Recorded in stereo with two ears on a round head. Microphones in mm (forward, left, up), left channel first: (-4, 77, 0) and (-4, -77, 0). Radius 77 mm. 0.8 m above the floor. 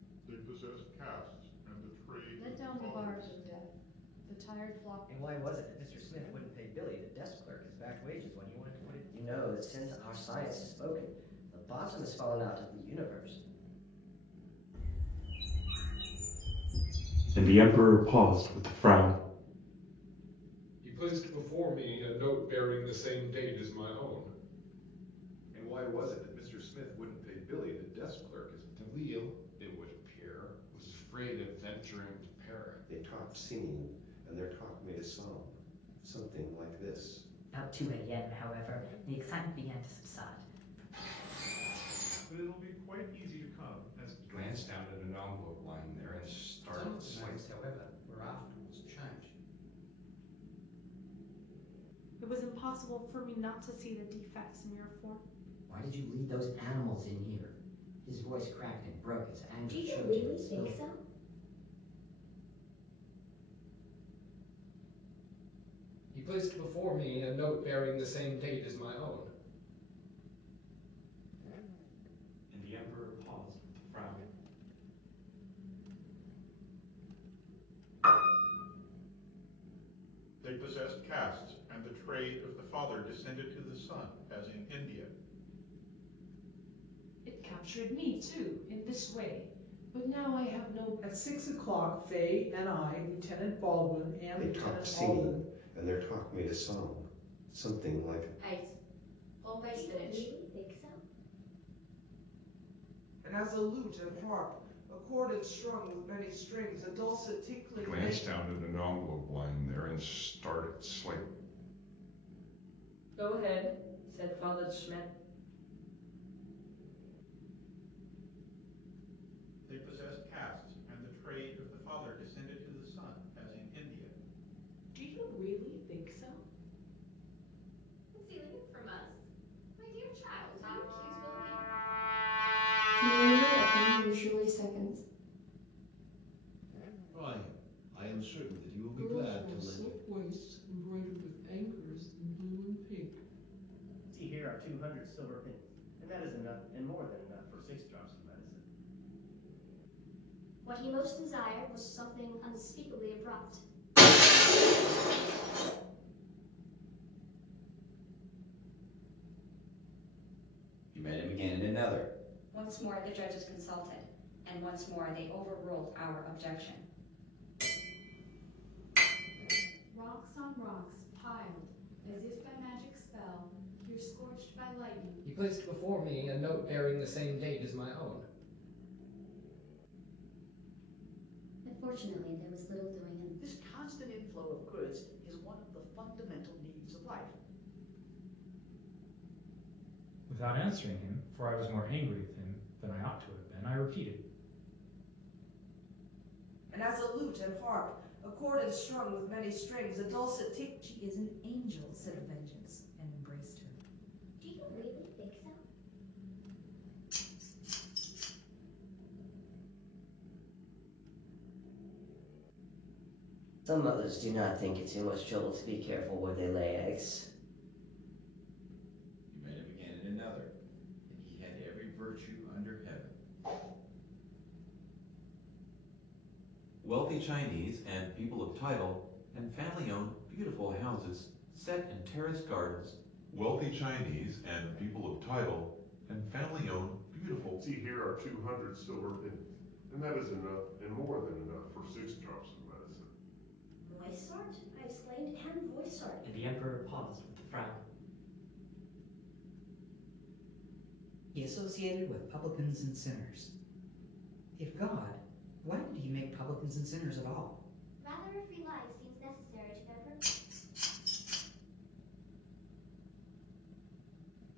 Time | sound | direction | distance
0.3 | a man speaking | 35° right (ahead or behind) | 0.9 m
2.4 | a woman speaking | 15° left (ahead or behind) | 0.5 m
5.1 | a man speaking | 15° left (ahead or behind) | 0.6 m
9.1 | a man speaking | 10° left (ahead or behind) | 0.7 m
14.7 | a bird | 20° right (ahead or behind) | 0.7 m
17.4 | a man speaking | 30° right (ahead or behind) | 0.8 m
20.8 | a man speaking | 50° right (ahead or behind) | 1.5 m
25.5 | a man speaking | 10° left (ahead or behind) | 1.5 m
28.8 | a man speaking | 20° left (ahead or behind) | 0.6 m
32.9 | a man speaking | 35° right (ahead or behind) | 0.9 m
37.5 | a man speaking | 15° left (ahead or behind) | 0.8 m
40.9 | a bird | 65° right (ahead or behind) | 1.4 m
42.3 | a man speaking | 10° left (ahead or behind) | 0.7 m
44.2 | a man speaking | 5° right (ahead or behind) | 0.9 m
46.7 | a man speaking | 20° left (ahead or behind) | 0.8 m
52.2 | a woman speaking | 40° left (ahead or behind) | 0.6 m
55.7 | a man speaking | 15° right (ahead or behind) | 1.2 m
59.7 | a woman speaking | 30° left (ahead or behind) | 1.1 m
66.1 | a man speaking | 30° left (ahead or behind) | 0.8 m
72.5 | a man speaking | 40° right (ahead or behind) | 1.2 m
78.0 | a piano | 15° right (ahead or behind) | 1.5 m
80.4 | a man speaking | 40° left (ahead or behind) | 1.1 m
87.3 | a woman speaking | 45° left (ahead or behind) | 0.9 m
91.0 | a woman speaking | 10° left (ahead or behind) | 1.0 m
94.4 | a man speaking | 45° right (ahead or behind) | 0.7 m
98.4 | a woman speaking | 55° right (ahead or behind) | 1.7 m
99.7 | a woman speaking | centre (ahead or behind) | 1.1 m
103.2 | a woman speaking | 55° right (ahead or behind) | 0.9 m
107.8 | a man speaking | centre (ahead or behind) | 0.5 m
113.2 | a woman speaking | 60° right (ahead or behind) | 1.7 m
119.7 | a man speaking | 20° right (ahead or behind) | 1.3 m
125.0 | a woman speaking | 45° left (ahead or behind) | 0.7 m
128.1 | a woman speaking | 70° right (ahead or behind) | 1.4 m
130.6 | a trumpet | 40° left (ahead or behind) | 0.7 m
133.0 | a woman speaking | 50° left (ahead or behind) | 1.2 m
137.1 | a man speaking | 35° right (ahead or behind) | 0.7 m
139.0 | a woman speaking | 35° right (ahead or behind) | 0.7 m
144.1 | a man speaking | 50° left (ahead or behind) | 1.4 m
150.7 | a woman speaking | 40° left (ahead or behind) | 1.4 m
154.0 | breaking glass | 15° right (ahead or behind) | 1.2 m
160.9 | a man speaking | 15° left (ahead or behind) | 0.8 m
162.5 | a woman speaking | 65° left (ahead or behind) | 1.1 m
167.6 | tapping | 55° right (ahead or behind) | 1.3 m
169.9 | a woman speaking | 50° right (ahead or behind) | 1.4 m
175.2 | a man speaking | 25° right (ahead or behind) | 0.6 m
181.7 | a woman speaking | 60° right (ahead or behind) | 0.7 m
183.4 | a man speaking | 5° left (ahead or behind) | 0.9 m
190.3 | a man speaking | 25° right (ahead or behind) | 0.5 m
196.7 | a woman speaking | 45° right (ahead or behind) | 1.4 m
200.8 | a woman speaking | 20° left (ahead or behind) | 0.5 m
204.4 | a woman speaking | 45° left (ahead or behind) | 1.2 m
207.1 | scissors | 25° left (ahead or behind) | 0.6 m
213.7 | a man speaking | 30° right (ahead or behind) | 0.6 m
219.3 | a man speaking | 30° right (ahead or behind) | 0.6 m
223.4 | a whoosh | 10° right (ahead or behind) | 0.9 m
226.8 | a man speaking | 5° right (ahead or behind) | 1.1 m
233.3 | a man speaking | 10° right (ahead or behind) | 0.7 m
237.6 | a man speaking | 10° right (ahead or behind) | 0.8 m
243.8 | a woman speaking | 55° left (ahead or behind) | 1.2 m
246.2 | a man speaking | 30° left (ahead or behind) | 0.9 m
251.3 | a man speaking | 40° right (ahead or behind) | 0.7 m
258.0 | a woman speaking | 55° right (ahead or behind) | 1.2 m
260.2 | scissors | 10° right (ahead or behind) | 1.4 m